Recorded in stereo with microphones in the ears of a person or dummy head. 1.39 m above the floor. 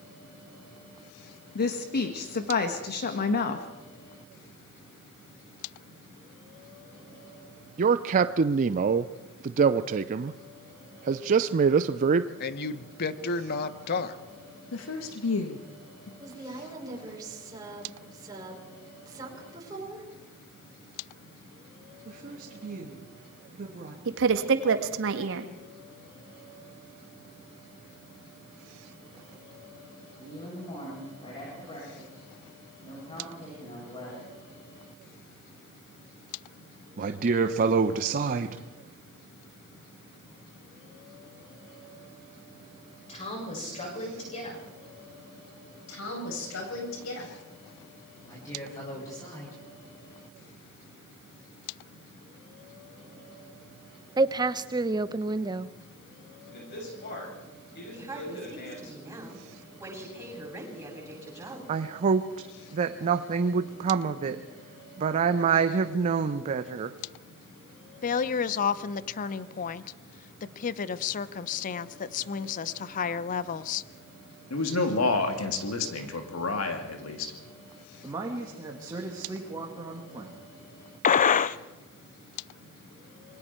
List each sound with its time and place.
1.6 s a woman speaking: 55° left (ahead or behind), 1.5 m
7.8 s a man speaking: 45° right (ahead or behind), 0.6 m
12.4 s a man speaking: 50° left (ahead or behind), 1.4 m
14.7 s a woman speaking: 80° left, 1.7 m
16.2 s a woman speaking: 25° right (ahead or behind), 6.5 m
22.1 s a woman speaking: 55° right (ahead or behind), 2.5 m
24.1 s a woman speaking: 75° right (ahead or behind), 1.7 m
30.2 s a man speaking: 30° left (ahead or behind), 8.5 m
37.0 s a man speaking: 50° right (ahead or behind), 0.9 m
43.1 s a woman speaking: 40° left (ahead or behind), 7 m
45.9 s a woman speaking: 85° left, 8.5 m
48.2 s a man speaking: 20° left (ahead or behind), 6.5 m
54.2 s a woman speaking: 25° right (ahead or behind), 0.8 m
56.5 s a man speaking: 60° left (ahead or behind), 8 m
57.9 s a woman speaking: 15° right (ahead or behind), 7.5 m
61.7 s a woman speaking: 45° right (ahead or behind), 0.9 m
68.0 s a woman speaking: 45° left (ahead or behind), 0.9 m
74.5 s a man speaking: 85° left, 3 m
78.0 s a man speaking: 20° right (ahead or behind), 2 m
81.0 s a gunshot: 40° left (ahead or behind), 0.5 m